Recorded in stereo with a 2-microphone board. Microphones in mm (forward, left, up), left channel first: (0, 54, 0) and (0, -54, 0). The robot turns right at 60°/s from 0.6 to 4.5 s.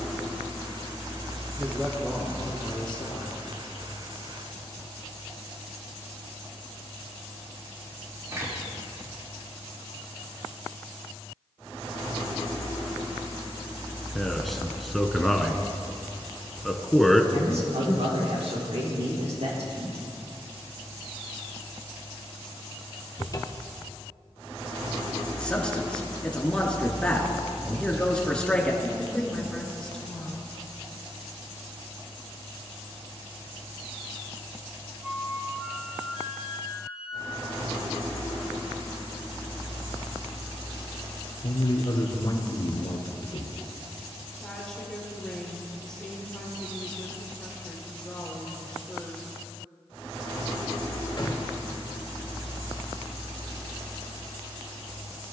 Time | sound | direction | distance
1.6 | a man speaking | 20° right | 3 m
8.3 | a door slam | 30° right (ahead or behind) | 5 m
14.2 | a man speaking | centre (ahead or behind) | 1.1 m
17.3 | a man speaking | 75° right (ahead or behind) | 4.5 m
23.2 | a cupboard door | 35° left (ahead or behind) | 1.1 m
25.4 | a man speaking | 10° left (ahead or behind) | 1.9 m
28.8 | a woman speaking | 5° left (ahead or behind) | 2 m
35.0 | a flute | 10° right (ahead or behind) | 2.5 m
41.4 | a man speaking | 45° left (ahead or behind) | 2.5 m
44.4 | a woman speaking | 5° left (ahead or behind) | 3 m
51.2 | a gunshot | 45° left (ahead or behind) | 2.5 m